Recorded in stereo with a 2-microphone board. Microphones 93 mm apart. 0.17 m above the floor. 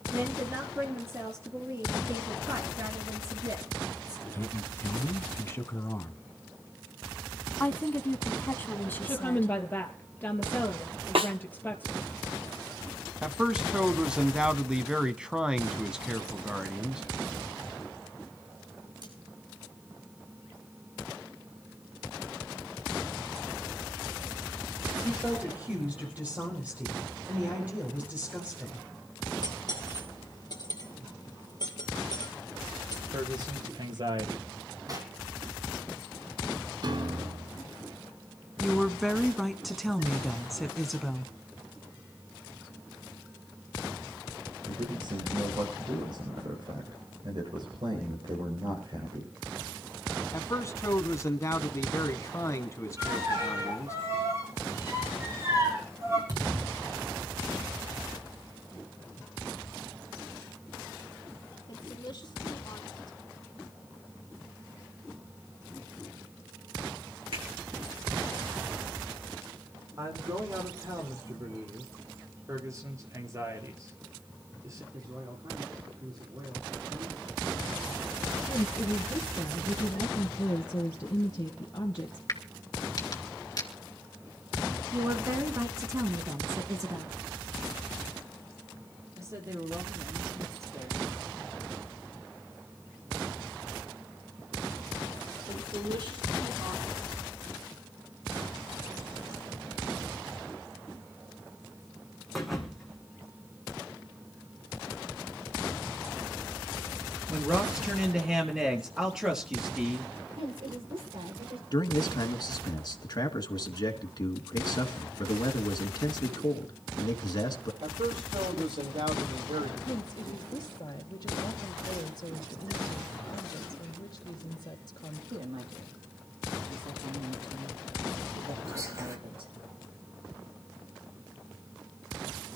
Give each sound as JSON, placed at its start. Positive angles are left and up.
{"t": 0.1, "sound": "a woman speaking", "side_deg": -25, "distance_m": 5.0}
{"t": 4.3, "sound": "a man speaking", "side_deg": 30, "distance_m": 1.2}
{"t": 7.6, "sound": "a woman speaking", "side_deg": 20, "distance_m": 1.2}
{"t": 9.0, "sound": "a woman speaking", "side_deg": 20, "distance_m": 3.5}
{"t": 11.2, "sound": "a snare drum", "side_deg": -75, "distance_m": 2.0}
{"t": 13.2, "sound": "a man speaking", "side_deg": -10, "distance_m": 1.0}
{"t": 19.0, "sound": "cutlery clinking", "side_deg": -50, "distance_m": 9.0}
{"t": 25.0, "sound": "a woman speaking", "side_deg": -15, "distance_m": 6.5}
{"t": 29.4, "sound": "cutlery clinking", "side_deg": 45, "distance_m": 2.5}
{"t": 33.1, "sound": "a man speaking", "side_deg": -55, "distance_m": 3.5}
{"t": 34.9, "sound": "knocking", "side_deg": -40, "distance_m": 6.0}
{"t": 36.8, "sound": "a piano", "side_deg": -50, "distance_m": 0.6}
{"t": 38.6, "sound": "a woman speaking", "side_deg": 0, "distance_m": 1.3}
{"t": 44.7, "sound": "a man speaking", "side_deg": -55, "distance_m": 9.5}
{"t": 50.3, "sound": "a man speaking", "side_deg": 35, "distance_m": 1.5}
{"t": 53.0, "sound": "a violin", "side_deg": -30, "distance_m": 9.5}
{"t": 56.3, "sound": "a thud", "side_deg": -45, "distance_m": 5.0}
{"t": 61.7, "sound": "a woman speaking", "side_deg": 50, "distance_m": 3.0}
{"t": 67.3, "sound": "a finger snap", "side_deg": -80, "distance_m": 6.5}
{"t": 70.0, "sound": "a man speaking", "side_deg": -35, "distance_m": 5.5}
{"t": 72.5, "sound": "a man speaking", "side_deg": -35, "distance_m": 4.0}
{"t": 74.9, "sound": "a man speaking", "side_deg": -45, "distance_m": 5.5}
{"t": 78.5, "sound": "a woman speaking", "side_deg": 35, "distance_m": 2.5}
{"t": 82.3, "sound": "a crack", "side_deg": 40, "distance_m": 3.0}
{"t": 84.9, "sound": "a woman speaking", "side_deg": -35, "distance_m": 2.0}
{"t": 89.2, "sound": "a woman speaking", "side_deg": -30, "distance_m": 4.5}
{"t": 95.5, "sound": "a woman speaking", "side_deg": -55, "distance_m": 6.0}
{"t": 102.3, "sound": "a thud", "side_deg": 0, "distance_m": 4.0}
{"t": 107.3, "sound": "a man speaking", "side_deg": -5, "distance_m": 3.5}
{"t": 110.4, "sound": "a woman speaking", "side_deg": -80, "distance_m": 8.5}
{"t": 111.7, "sound": "a man speaking", "side_deg": 50, "distance_m": 2.5}
{"t": 117.8, "sound": "a man speaking", "side_deg": -75, "distance_m": 8.0}
{"t": 119.8, "sound": "a woman speaking", "side_deg": 50, "distance_m": 3.5}
{"t": 125.3, "sound": "a woman speaking", "side_deg": -70, "distance_m": 5.0}
{"t": 128.7, "sound": "whispering", "side_deg": -35, "distance_m": 4.0}